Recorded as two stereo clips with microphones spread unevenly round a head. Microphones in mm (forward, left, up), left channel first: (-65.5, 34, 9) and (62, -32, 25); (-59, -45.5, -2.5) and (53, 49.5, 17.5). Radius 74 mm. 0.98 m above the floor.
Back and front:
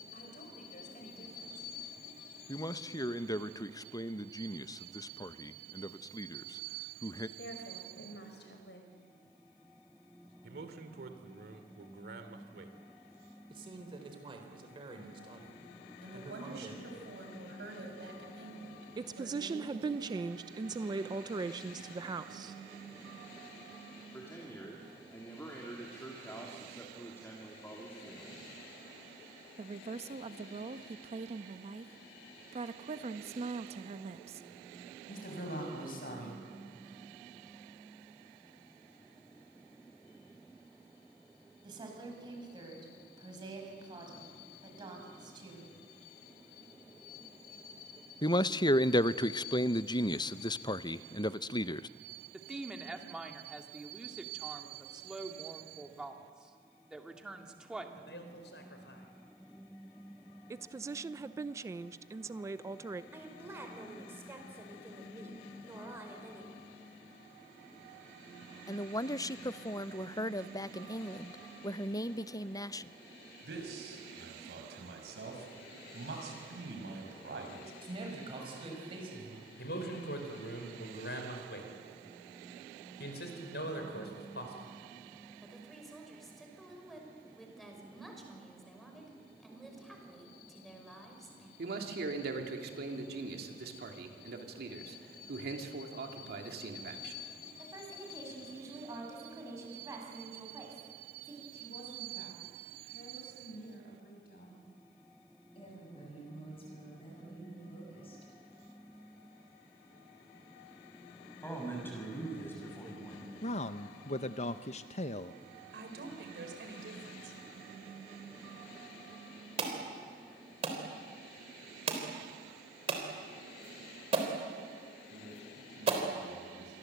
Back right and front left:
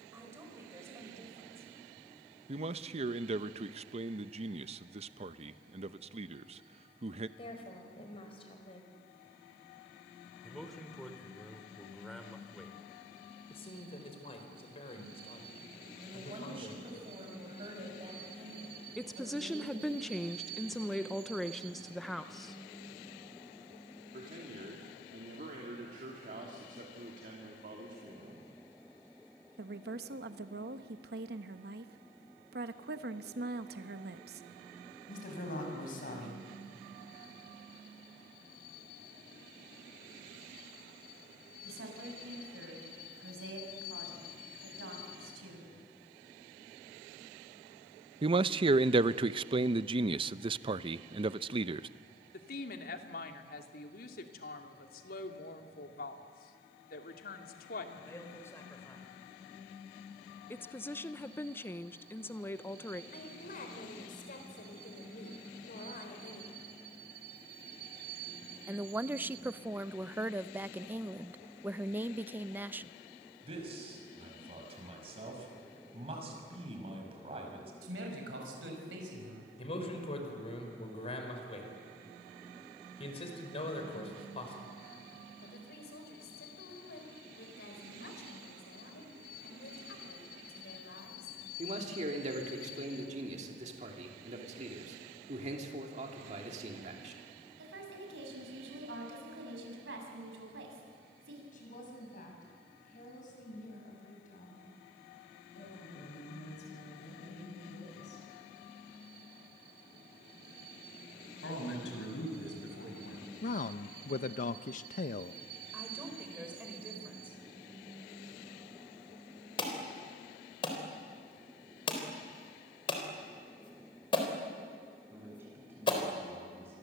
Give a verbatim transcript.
I don't think there's any difference. We must here endeavor to explain the genius of this party and of its leaders, who had... Therefore, it must have lived. The motion toward the room will grab left way. It seems that his wife was a very nice daughter. Its position had been changed in some late alterations to the house. For ten years, we never entered a church house except for the ten my father's funeral. The reversal of the role he played in her life brought a quivering smile to her lips. Mister Verlago was sorry. December twenty-third, Prosaic and Claudia at Dawkins tomb. We must here endeavor to explain the genius of this party and of its leaders. The theme in F minor has the elusive charm of a slow, mournful valse that returns twice. Its position had been changed in some late alterations. I'm glad no one expects anything of me, nor I of anyone. And the wonders she performed were heard of back in England, where her name became national. This, I thought to myself, must be my private. Smerdyakov stood facing him. He motioned toward the room when Moran left way. He insisted no other course was possible. But the three soldiers took the little whip, lived as much money as they wanted, and lived happily to their lives. We must here endeavor to explain the genius of this party and of its leaders, who henceforth occupy the scene of action. The first invitations usually are a disinclination to rest in the usual place. See, she was in fact perilously near a breakdown. All meant to remove this before you went. Round with a darkish tail. I don't think there's any difference.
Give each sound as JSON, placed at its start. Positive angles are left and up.
{"t": 0.1, "sound": "a woman speaking", "azimuth_deg": 110, "distance_m": 5.0}
{"t": 2.5, "sound": "a man speaking", "azimuth_deg": 90, "distance_m": 0.8}
{"t": 7.4, "sound": "a woman speaking", "azimuth_deg": 165, "distance_m": 5.0}
{"t": 10.4, "sound": "a man speaking", "azimuth_deg": -50, "distance_m": 3.0}
{"t": 13.5, "sound": "a man speaking", "azimuth_deg": -85, "distance_m": 4.0}
{"t": 16.0, "sound": "a woman speaking", "azimuth_deg": -15, "distance_m": 6.0}
{"t": 19.0, "sound": "a woman speaking", "azimuth_deg": -65, "distance_m": 0.8}
{"t": 24.1, "sound": "a man speaking", "azimuth_deg": 80, "distance_m": 3.0}
{"t": 29.6, "sound": "a woman speaking", "azimuth_deg": 20, "distance_m": 1.3}
{"t": 35.1, "sound": "a man speaking", "azimuth_deg": -175, "distance_m": 6.0}
{"t": 41.6, "sound": "a woman speaking", "azimuth_deg": 35, "distance_m": 6.0}
{"t": 48.2, "sound": "a man speaking", "azimuth_deg": 100, "distance_m": 0.6}
{"t": 52.3, "sound": "a woman speaking", "azimuth_deg": -115, "distance_m": 2.5}
{"t": 58.0, "sound": "a man speaking", "azimuth_deg": 145, "distance_m": 4.0}
{"t": 60.5, "sound": "a woman speaking", "azimuth_deg": -90, "distance_m": 0.7}
{"t": 63.1, "sound": "a woman speaking", "azimuth_deg": -100, "distance_m": 4.5}
{"t": 68.7, "sound": "a woman speaking", "azimuth_deg": 120, "distance_m": 0.5}
{"t": 73.4, "sound": "a man speaking", "azimuth_deg": -15, "distance_m": 6.0}
{"t": 77.8, "sound": "a man speaking", "azimuth_deg": 30, "distance_m": 5.5}
{"t": 79.6, "sound": "a man speaking", "azimuth_deg": 165, "distance_m": 4.5}
{"t": 85.4, "sound": "a woman speaking", "azimuth_deg": -120, "distance_m": 5.5}
{"t": 91.6, "sound": "a man speaking", "azimuth_deg": -10, "distance_m": 3.0}
{"t": 97.6, "sound": "a woman speaking", "azimuth_deg": 45, "distance_m": 6.5}
{"t": 101.5, "sound": "a woman speaking", "azimuth_deg": 180, "distance_m": 8.0}
{"t": 105.5, "sound": "a woman speaking", "azimuth_deg": -155, "distance_m": 9.0}
{"t": 111.4, "sound": "a man speaking", "azimuth_deg": -130, "distance_m": 7.0}
{"t": 113.4, "sound": "a man speaking", "azimuth_deg": -170, "distance_m": 0.6}
{"t": 115.7, "sound": "a woman speaking", "azimuth_deg": -40, "distance_m": 5.0}
{"t": 119.6, "sound": "an alarm", "azimuth_deg": -80, "distance_m": 3.5}
{"t": 125.1, "sound": "a man speaking", "azimuth_deg": -35, "distance_m": 9.0}